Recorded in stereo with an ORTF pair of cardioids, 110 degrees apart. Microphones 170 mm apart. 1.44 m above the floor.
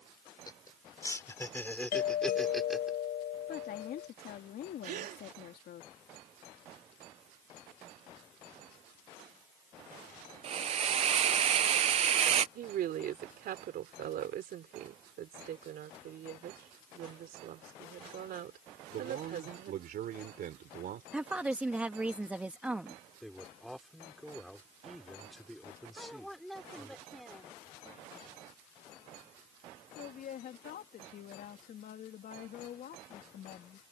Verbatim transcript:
But I meant to tell you anyway, said Nurse Rhoda. He really is a capital fellow, isn't he? Said Stepan Arkadyevich when Veslovsky had gone out. The long, had... luxuriant and blunt. Her father seemed to have reasons of his own. They would often go out even to the open sea. I don't want nothing but him. Sylvia had thought that she went out to Mother to buy her a watch with the money.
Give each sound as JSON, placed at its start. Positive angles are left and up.
{"t": 0.5, "sound": "laughter", "azimuth_deg": 20}
{"t": 1.9, "sound": "a doorbell", "azimuth_deg": 60}
{"t": 3.5, "sound": "a woman speaking", "azimuth_deg": 65}
{"t": 4.8, "sound": "a gasp", "azimuth_deg": -55}
{"t": 10.4, "sound": "a hiss", "azimuth_deg": -40}
{"t": 12.6, "sound": "a woman speaking", "azimuth_deg": -60}
{"t": 18.9, "sound": "a man speaking", "azimuth_deg": -60}
{"t": 21.1, "sound": "a woman speaking", "azimuth_deg": -5}
{"t": 23.2, "sound": "a man speaking", "azimuth_deg": 0}
{"t": 26.0, "sound": "a woman speaking", "azimuth_deg": 0}
{"t": 29.9, "sound": "a woman speaking", "azimuth_deg": 60}